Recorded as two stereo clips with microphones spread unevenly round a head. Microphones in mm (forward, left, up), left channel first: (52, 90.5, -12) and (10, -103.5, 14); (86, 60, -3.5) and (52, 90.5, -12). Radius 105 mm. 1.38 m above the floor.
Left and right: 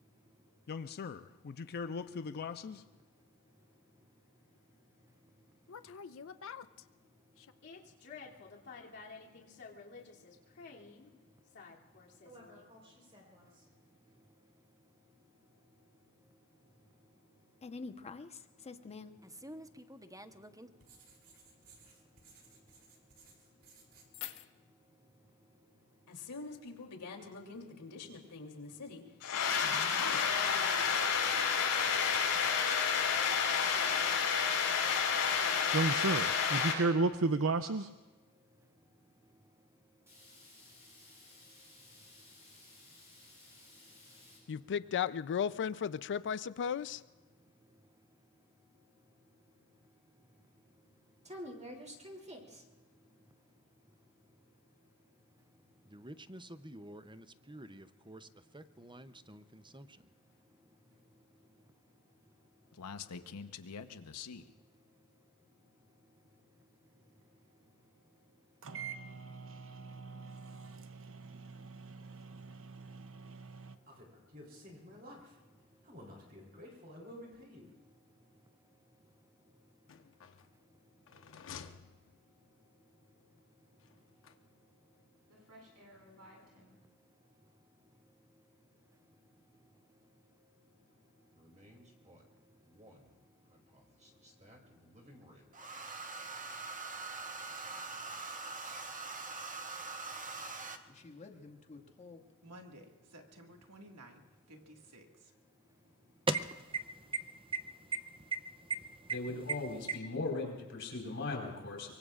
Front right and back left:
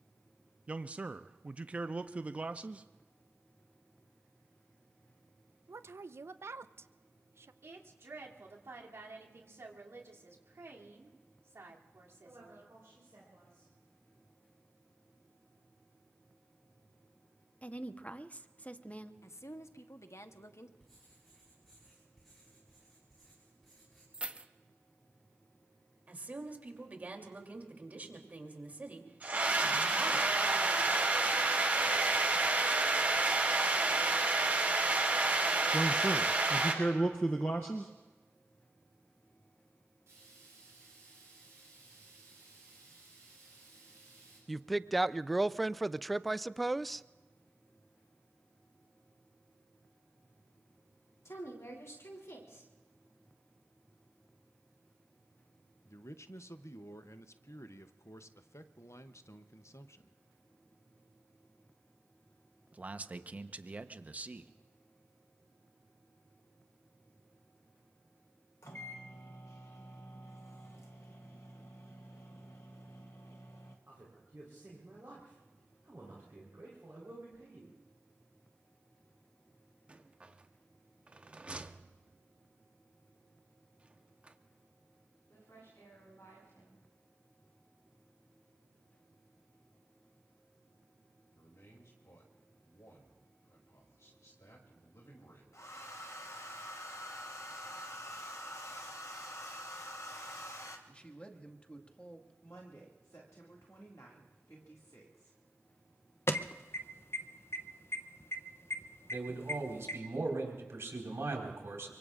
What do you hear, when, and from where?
0.7 s a man speaking: 90° left, 0.6 m
5.7 s a woman speaking: 105° left, 0.6 m
7.6 s a woman speaking: 120° left, 3 m
12.2 s a woman speaking: 170° right, 4.5 m
17.6 s a woman speaking: 20° left, 1.1 m
19.2 s a woman speaking: 25° right, 1.0 m
20.8 s writing: 130° right, 3 m
24.1 s keys jangling: 70° left, 1.1 m
26.1 s a woman speaking: 85° left, 3 m
29.2 s a scream: 85° left, 6.5 m
35.7 s a man speaking: 100° right, 0.5 m
40.1 s frying: straight behind, 6.5 m
44.5 s a woman speaking: 45° left, 0.6 m
51.2 s a woman speaking: 45° right, 3 m
55.9 s a man speaking: 35° right, 0.7 m
62.7 s a man speaking: 80° left, 1.0 m
68.6 s a microwave: 85° right, 0.8 m
73.9 s a man speaking: 155° right, 3.5 m
79.9 s a rattle: 80° left, 1.0 m
85.3 s a woman speaking: 105° right, 9.5 m
91.3 s a man speaking: 45° right, 3 m
95.5 s a hair dryer: 50° right, 1.2 m
100.9 s a man speaking: 20° left, 1.9 m
102.4 s a woman speaking: 105° right, 2.0 m
106.3 s an alarm: 40° right, 0.6 m
109.1 s a man speaking: 120° left, 4.5 m